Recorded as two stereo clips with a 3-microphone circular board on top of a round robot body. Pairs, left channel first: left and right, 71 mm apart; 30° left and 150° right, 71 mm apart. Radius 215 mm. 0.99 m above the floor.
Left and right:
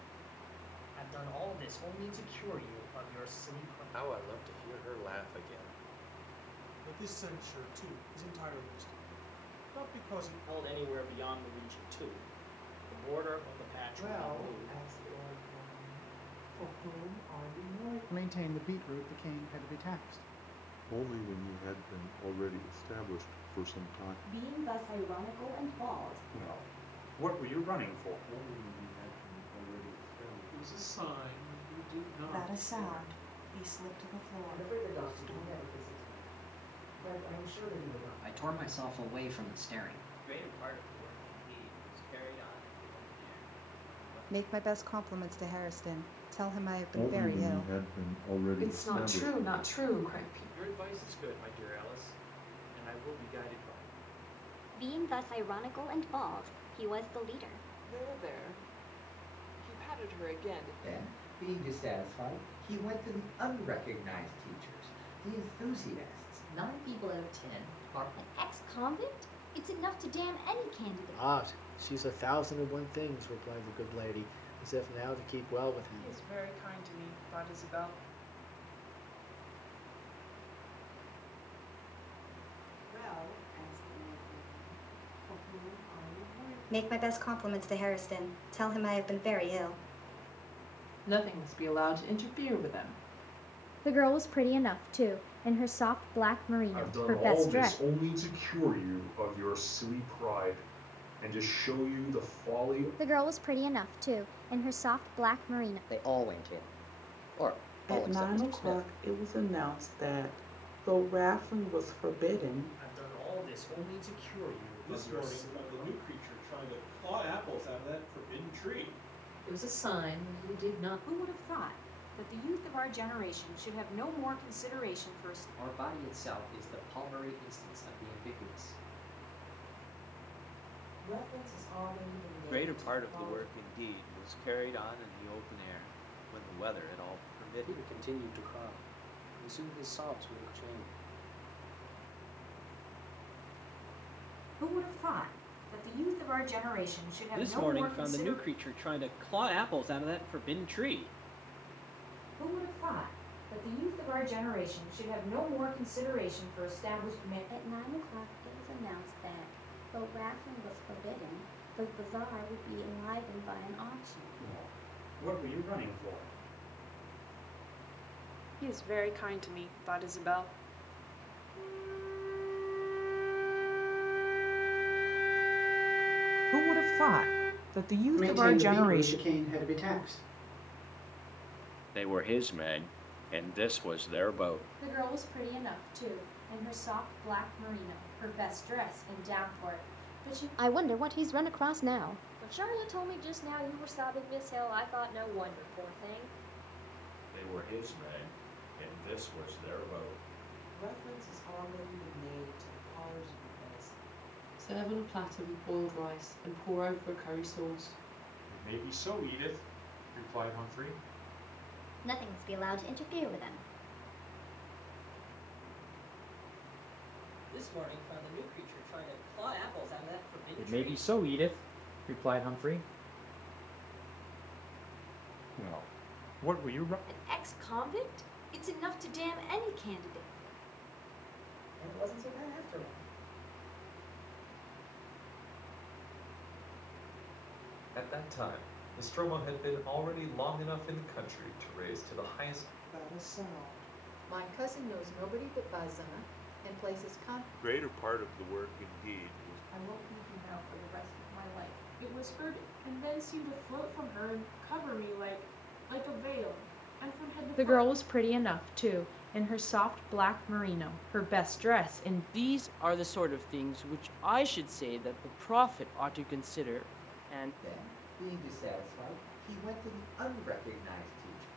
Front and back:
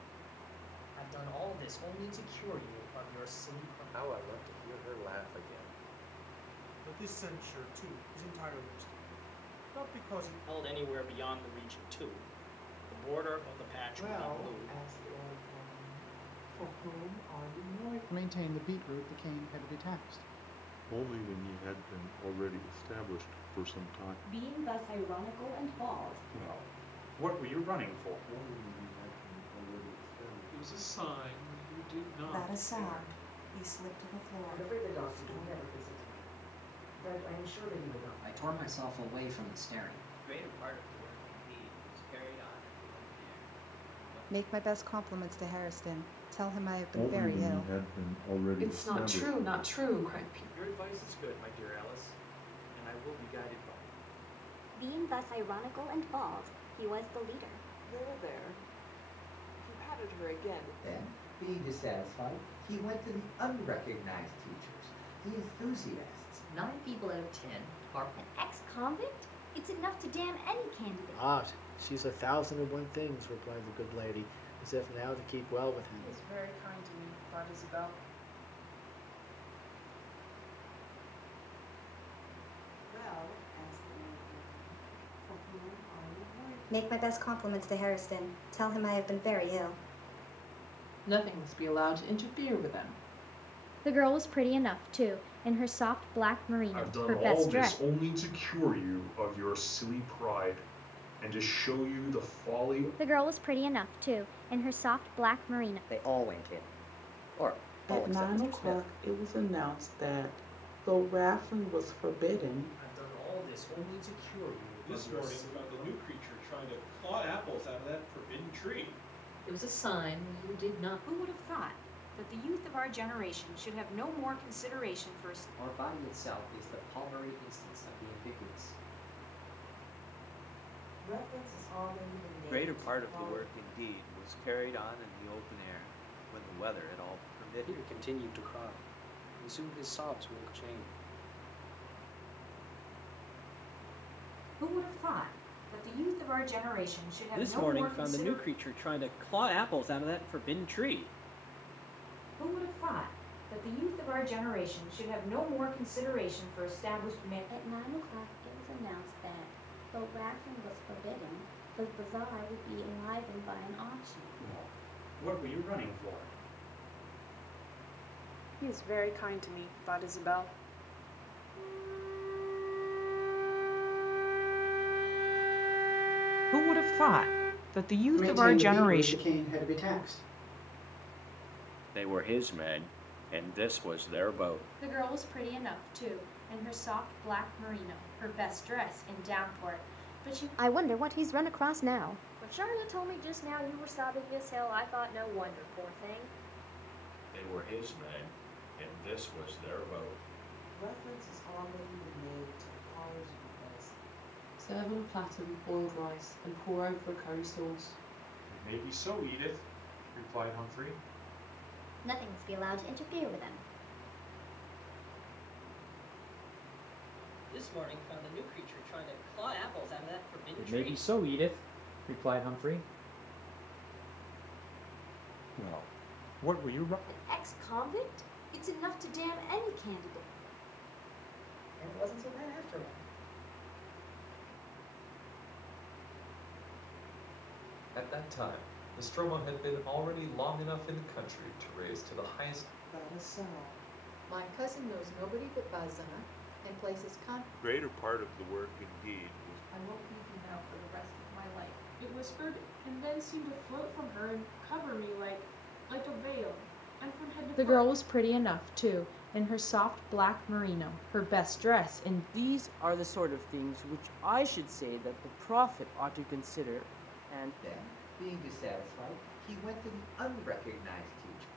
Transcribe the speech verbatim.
I've done all this only to cure you of your silly prank. How I'd love to hear her laugh again. But this censure, too, is entirely justified. Not because it held anywhere beyond the reach of two. The border of the patch well, would be blue. Asked the old woman, for whom are you mourning? Maintain the beetroot the king had to be taxed. Only when you had been already established for some time. Being thus ironical and bald. Well, what were you running for? Only when you had been already established. It was a sign that you did not. Without a sound, he slipped to the floor. I'm afraid the doctor will never listen to me. But I am sure that he will not. I tore myself away from the staring. The greater part of the work, indeed, was carried on in the open air. Make my best compliments to Harriston. Tell him I have been Only very ill. Had been already it's not true, not true, cried Peter. Your advice is good, my dear Alice, and I will be guided by it. Being thus ironical and bald, he was the leader. There, there. He patted her again. Then, being dissatisfied, he went to the unrecognized teachers, the enthusiasts. Nine people out of ten are an ex-convict? It's enough to damn any candidate. Ah, she's a thousand and one things, replied the good lady, as if now to keep well with him. He is very kind to me, thought Isabel. Well, asked the old woman, for whom are you mourning? Make my best compliments to Harriston. Tell him I have been very ill. Nothing must be allowed to interfere with them. The girl was pretty enough, too, in her soft black merino, I've done her all best dress. This only to cure you of your silly pride, and to show you the folly. The girl was pretty enough, too, in her soft black merino. They all went in. Or all At nine o'clock, it was announced that, though raffling was forbidden, I've done all this only to cure you. This of morning, we found the new creature trying to claw apples out of that forbidden tree. It was a sign that you did not. Who would have thought that the youth of our generation should have no more consideration for us? Our body itself is the palmary instance of the ambiguous. Reference has already been made. The greater part of the work, indeed, was carried on in the open air, when the weather at all permitted. Peter continued to cry, and soon his sobs would have changed. Who would have thought that the youth of our generation should have this no morning more found consider- the new creature trying to claw apples out of that forbidden tree. Who would have thought that the youth of our generation should have no more consideration for established men? At nine o'clock, it was announced that, though raffling was forbidden, the bazaar would be enlivened by an auction. Well, what were you running for? He is very kind to me, thought Isabel. Who would have thought that the youth of our generation... The king had to be taxed. They were his men, and this was their boat. The girl was pretty enough, too, in her soft black merino, her best dress in downport. But she... I wonder what he's run across now. When Charlotte told me just now you were sobbing, Miss Hill, I thought no wonder, poor thing. They were his men, and this was their boat. Reference has already been made to the college of the medicine. Serve on a platter with boiled rice and pour over a curry sauce. It may be so, Edith, replied Humphrey. Nothing must be allowed to interfere with them. This morning found the new creature trying to claw apples out of that forbidden tree. It may be so, Edith, replied Humphrey. Well, what were you ru- An ex-convict? It's enough to damn any candidate. And it wasn't so bad after all. At that time, Nostromo had been already long enough in the country to raise to the highest... Without a sound. My cousin knows nobody but Bazin, and places con... The greater part of the work, indeed, was... I won't leave you now for the rest of my life. It whispered, and then seemed to float from her and cover me like, like a veil. And from head to foot... The girl was pretty enough, too, in her soft black merino, her best dress in... These are the sort of things which I should say that the prophet ought to consider, and... Then, being dissatisfied, he went to the unrecognized teacher,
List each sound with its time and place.
0.9 s a man speaking: 20° left, 2.5 m
3.9 s a man speaking: straight behind, 1.6 m
6.8 s a man speaking: 100° right, 2 m
10.5 s a man speaking: 50° right, 1.7 m
14.0 s a woman speaking: 50° right, 2 m
18.1 s a man speaking: 45° left, 0.7 m
20.9 s a man speaking: 105° left, 1.0 m
24.2 s a woman speaking: 35° right, 7.5 m
26.3 s a man speaking: 140° left, 1.8 m
28.3 s a man speaking: 10° left, 7 m
30.5 s a woman speaking: 60° right, 4 m
32.3 s a woman speaking: 20° right, 2.5 m
34.5 s a man speaking: 55° right, 6 m
38.2 s a man speaking: 160° right, 3 m
40.2 s a man speaking: 155° left, 2.5 m
44.3 s a woman speaking: 120° right, 0.6 m
46.9 s a man speaking: 60° left, 1.1 m
48.6 s a woman speaking: 140° left, 3.5 m
50.5 s a man speaking: 25° right, 1.9 m
54.7 s a woman speaking: 165° left, 1.2 m
57.9 s a woman speaking: 10° right, 1.4 m
60.8 s a man speaking: 10° right, 6.5 m
66.5 s a man speaking: 65° right, 4.5 m
68.2 s a woman speaking: 95° left, 1.1 m
71.1 s a man speaking: 65° left, 1.1 m
76.0 s a woman speaking: straight behind, 2.5 m
82.9 s a woman speaking: 15° right, 7.5 m
86.7 s a woman speaking: 10° left, 1.8 m
91.1 s a woman speaking: 45° left, 1.6 m
93.8 s a woman speaking: 135° left, 0.6 m
96.7 s a man speaking: 55° right, 5.5 m
103.0 s a woman speaking: 90° right, 0.5 m
105.9 s a man speaking: 80° left, 0.7 m
107.9 s a woman speaking: 130° right, 1.4 m
112.8 s a man speaking: 5° left, 4.5 m
114.8 s a man speaking: 40° right, 7 m
119.5 s a woman speaking: 35° right, 2.5 m
121.1 s a woman speaking: 115° left, 1.4 m
125.6 s a man speaking: 5° left, 1.5 m
131.0 s a woman speaking: 90° right, 4.5 m
132.4 s a man speaking: 70° left, 0.8 m
137.7 s a man speaking: 60° right, 1.2 m
144.6 s a woman speaking: 135° right, 3.5 m
147.3 s a man speaking: 25° right, 0.7 m
152.4 s a woman speaking: 50° right, 2.5 m
157.5 s a woman speaking: 130° right, 1.8 m
164.4 s a man speaking: 30° right, 7.5 m
168.6 s a woman speaking: 5° right, 0.9 m
171.6 s a flute: 170° right, 0.6 m
176.5 s a woman speaking: 50° right, 0.5 m
178.2 s a man speaking: 15° right, 7 m
181.9 s a man speaking: 160° left, 0.8 m
184.8 s a woman speaking: 65° right, 3 m
190.6 s a woman speaking: 105° right, 0.5 m
192.4 s a woman speaking: 100° right, 1.3 m
197.3 s a man speaking: 40° right, 3.5 m
200.7 s a woman speaking: straight ahead, 3 m
204.6 s a woman speaking: straight ahead, 4.5 m
208.5 s a man speaking: 120° right, 3 m
212.0 s a woman speaking: 155° left, 1.5 m
217.5 s a man speaking: 45° right, 3 m
220.6 s a man speaking: 155° right, 0.6 m
225.6 s a man speaking: 25° left, 0.5 m
227.1 s a woman speaking: straight ahead, 1.7 m
231.8 s a man speaking: 50° right, 6.5 m
237.9 s a man speaking: 45° left, 2.5 m
242.8 s a woman speaking: 10° right, 1.4 m
244.3 s a woman speaking: 130° right, 2 m
247.5 s a man speaking: 65° left, 0.9 m
249.7 s a woman speaking: 130° right, 3.5 m
252.0 s a woman speaking: 135° right, 5 m
257.6 s a woman speaking: 15° left, 0.7 m
262.3 s a man speaking: straight behind, 0.7 m
267.6 s a man speaking: 45° right, 5 m